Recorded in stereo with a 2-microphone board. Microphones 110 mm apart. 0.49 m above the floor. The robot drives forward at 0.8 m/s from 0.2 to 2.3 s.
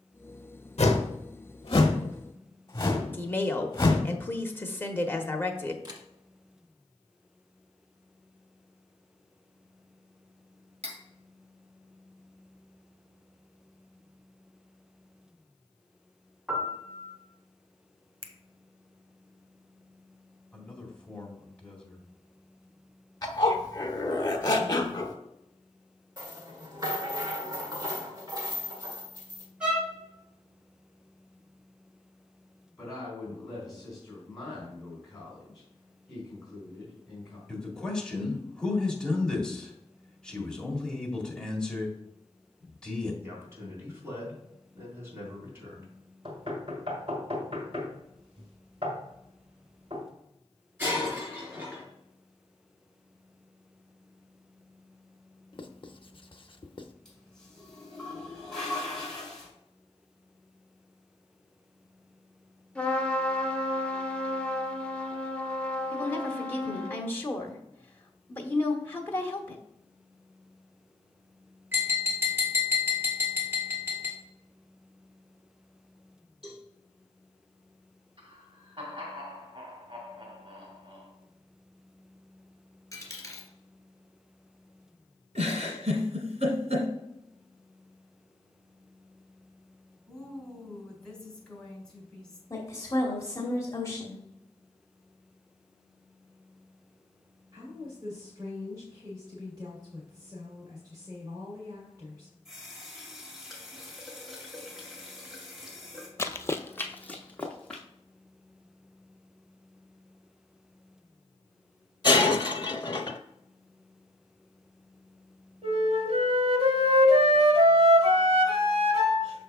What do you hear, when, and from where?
0.8 s a whoosh: 70° left (ahead or behind), 1.0 m; by 4.0 s 40° left (ahead or behind), 1.5 m
3.1 s a woman speaking: 20° left (ahead or behind), 0.8 m
5.8 s a camera shutter: 40° right (ahead or behind), 1.1 m
10.8 s cutlery clinking: 70° right (ahead or behind), 1.7 m
16.5 s a piano: 15° right (ahead or behind), 1.6 m
18.2 s a finger snap: 50° right (ahead or behind), 0.7 m
20.5 s a man speaking: 10° left (ahead or behind), 1.9 m
23.2 s a zipper: 35° left (ahead or behind), 0.9 m
26.2 s a rattle: 40° right (ahead or behind), 1.7 m
29.6 s a violin: 10° right (ahead or behind), 3.5 m
32.8 s a woman speaking: 5° left (ahead or behind), 3.5 m
37.5 s a man speaking: 10° left (ahead or behind), 1.6 m
43.2 s a man speaking: 20° right (ahead or behind), 3.5 m
46.2 s knocking: 55° right (ahead or behind), 1.7 m
50.8 s breaking glass: 15° right (ahead or behind), 3.5 m
55.5 s writing: 50° left (ahead or behind), 0.5 m
57.0 s a toilet flushing: 5° left (ahead or behind), 3 m
62.8 s a trumpet: 10° left (ahead or behind), 1.0 m
65.9 s a woman speaking: 20° left (ahead or behind), 1.1 m
71.7 s tapping: 20° right (ahead or behind), 2 m
76.4 s a cowbell: centre (ahead or behind), 3.5 m
78.2 s laughter: 50° right (ahead or behind), 2 m
82.9 s a dropped coin: 25° left (ahead or behind), 2.5 m
85.3 s a giggle: 90° right, 1.9 m
90.1 s a woman speaking: 10° left (ahead or behind), 3 m
92.5 s a woman speaking: 30° left (ahead or behind), 1.3 m
97.5 s a woman speaking: 40° right (ahead or behind), 1.6 m
102.5 s a running tap: 5° right (ahead or behind), 2 m
106.2 s running footsteps: 25° left (ahead or behind), 0.5 m; by 107.8 s 10° left (ahead or behind), 1.8 m
112.0 s breaking glass: 45° left (ahead or behind), 0.6 m
115.6 s a flute: 70° right (ahead or behind), 1.9 m